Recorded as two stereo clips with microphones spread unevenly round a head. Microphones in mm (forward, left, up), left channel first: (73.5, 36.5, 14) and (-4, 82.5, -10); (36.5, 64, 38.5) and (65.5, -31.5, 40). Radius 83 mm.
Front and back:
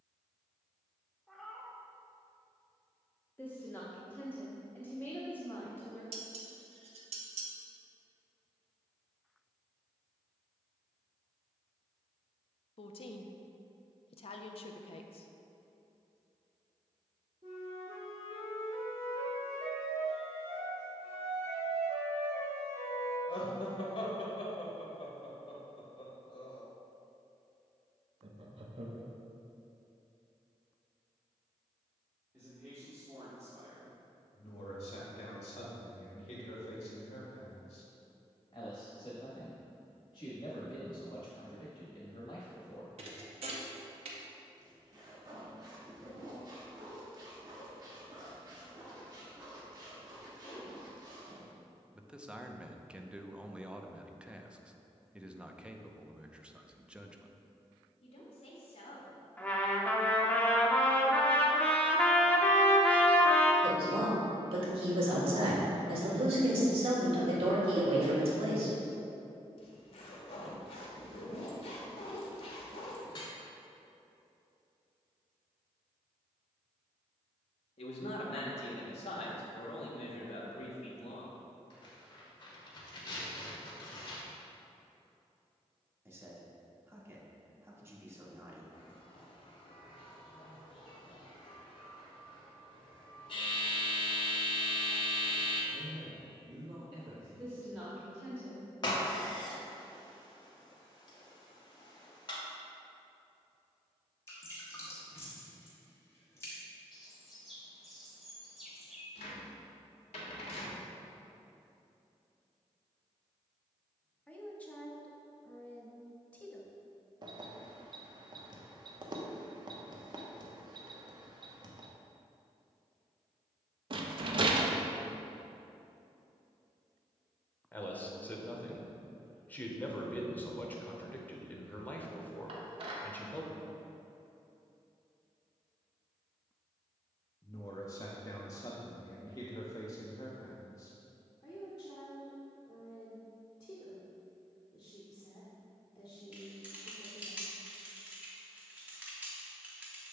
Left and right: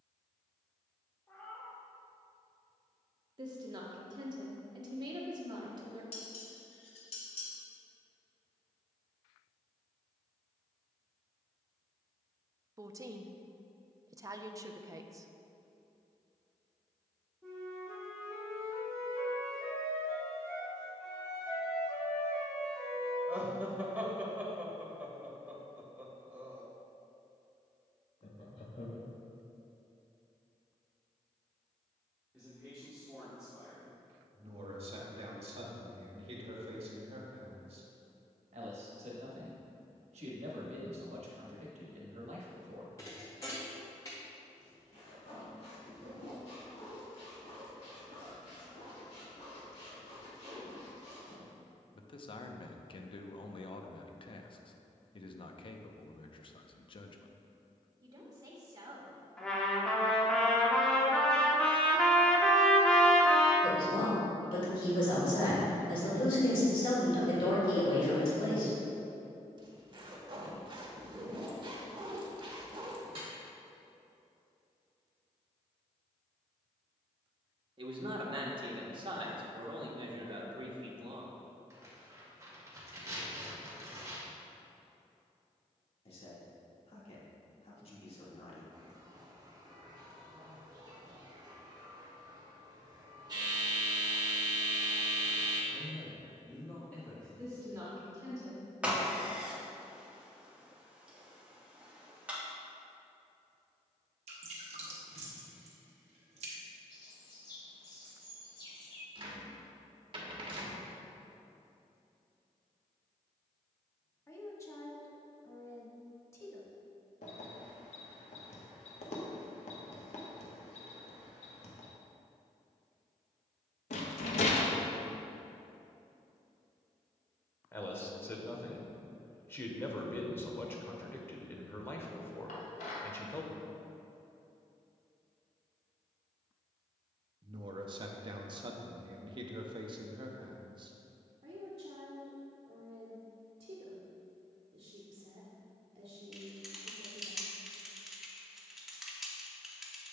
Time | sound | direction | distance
1.3 | a cat meowing | 40° left | 0.9 m
3.4 | a woman speaking | 115° right | 0.8 m
6.1 | dishes clattering | 150° left | 0.7 m
12.8 | a woman speaking | 20° right | 0.5 m
17.4 | a flute | 170° right | 1.6 m
23.3 | laughter | straight ahead | 1.8 m
28.2 | laughter | 145° left | 0.9 m
32.3 | a man speaking | 150° right | 1.2 m
34.3 | a man speaking | 60° right | 1.3 m
38.5 | a man speaking | 95° right | 1.0 m
43.0 | a thud | straight behind | 0.6 m
44.6 | a zipper | 105° left | 1.9 m
50.4 | a whoosh | 35° right | 1.3 m
51.9 | a man speaking | 75° left | 0.6 m
58.0 | a woman speaking | 25° right | 1.4 m
59.4 | a trumpet | 25° left | 0.8 m
63.6 | a woman speaking | 155° left | 1.8 m
69.6 | a zipper | 50° right | 1.1 m
73.1 | dripping | 50° right | 1.6 m
77.8 | a man speaking | 40° right | 1.1 m
81.7 | tearing paper | 15° right | 1.5 m
86.0 | a man speaking | 85° left | 1.7 m
88.7 | a bell | 25° right | 1.0 m
95.7 | a man speaking | 175° right | 1.6 m
97.4 | a woman speaking | 135° right | 1.4 m
98.8 | a crack | 5° left | 1.6 m
104.3 | dripping | 85° right | 0.7 m
106.9 | a bird | 65° left | 1.7 m
109.2 | a cupboard door | 40° right | 1.2 m
114.3 | a woman speaking | 45° left | 1.4 m
117.2 | keys jangling | 105° left | 0.9 m
123.9 | a rattle | 115° left | 0.7 m
127.7 | a man speaking | 50° left | 1.0 m
132.5 | dishes clattering | 125° left | 0.9 m
137.4 | a man speaking | 100° right | 0.5 m
141.4 | a woman speaking | 95° right | 1.0 m
146.3 | typing on a keyboard | 160° right | 0.7 m